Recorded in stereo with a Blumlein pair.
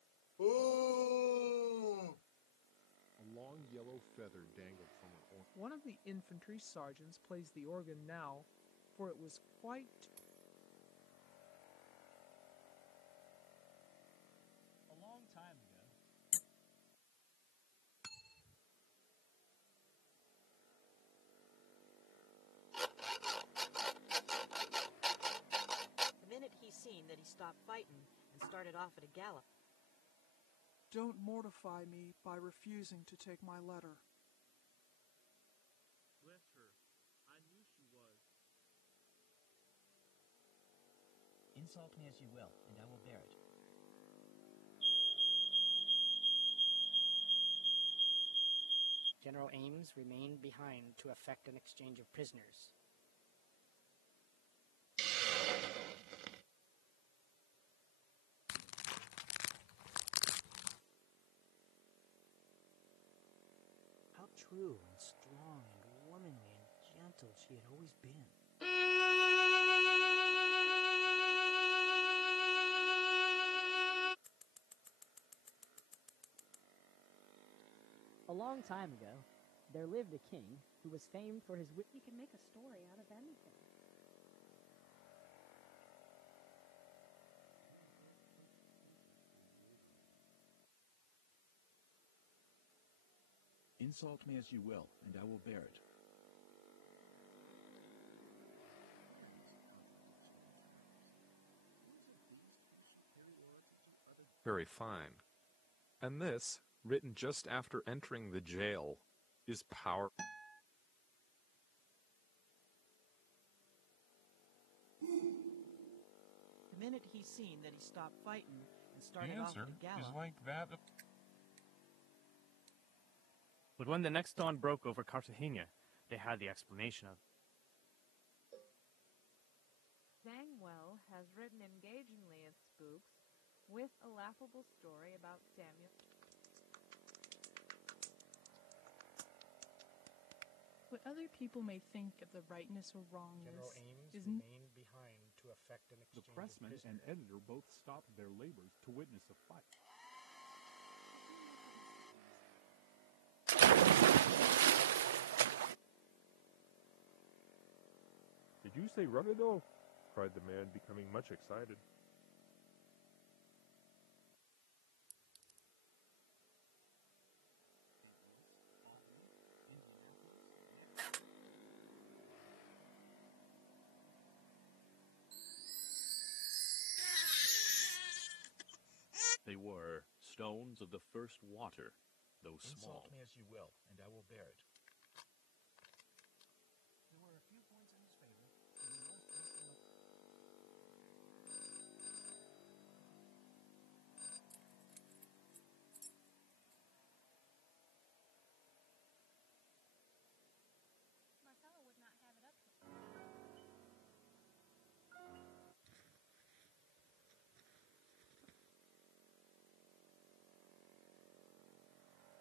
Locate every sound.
0.4 s a shout: 60° left; by 2.2 s 65° left
3.2 s a man speaking: 15° right
5.5 s a woman speaking: 15° left
10.2 s a dropped coin: 25° right
14.9 s a man speaking: 25° left
16.3 s hammering: 35° left
18.0 s cutlery clinking: 5° right
22.7 s an alarm clock: 10° right
26.2 s a man speaking: 35° left
28.4 s a piano: 65° right
30.9 s a woman speaking: 45° left
36.2 s a man speaking: 30° right
41.5 s a man speaking: 25° left
44.8 s a fire alarm: 10° right
49.2 s a man speaking: 60° right
55.0 s a hiss: 40° right
58.5 s tearing paper: 50° left
64.1 s a man speaking: 35° right
68.6 s a violin: 10° left
74.2 s scissors: 10° left
78.3 s a man speaking: 30° right
81.9 s a woman speaking: 10° right
87.6 s a man speaking: 70° right
93.8 s a man speaking: 65° left
99.1 s a man speaking: 70° right
104.5 s a man speaking: 5° right
110.2 s a guitar: 15° right
115.0 s a shout: 65° right
116.7 s a man speaking: 50° right
119.2 s a man speaking: 5° left
120.9 s crushing: 50° right
123.8 s a man speaking: 25° right
128.5 s a cowbell: 30° right
130.2 s a woman speaking: 45° left
136.0 s a crack: 55° right
140.9 s a woman speaking: 15° left
143.4 s a man speaking: 15° right
146.1 s a man speaking: 45° right
149.7 s a hair dryer: 5° left
151.1 s a woman speaking: 60° right
153.5 s a splash: 60° right
158.6 s a man speaking: 50° left
165.1 s a clink: 25° right
168.0 s a man speaking: 70° right
171.0 s a camera shutter: 30° right
175.3 s a chime: 45° right
177.0 s a baby crying: 50° left
179.5 s a man speaking: 15° left
182.6 s a man speaking: 5° left
184.8 s crushing: 50° left
187.1 s a man speaking: 50° right
188.8 s a phone ringing: 10° left
194.5 s keys jangling: 5° right
201.4 s a woman speaking: 15° right
202.8 s a piano: 40° right
205.8 s crumpling: 40° right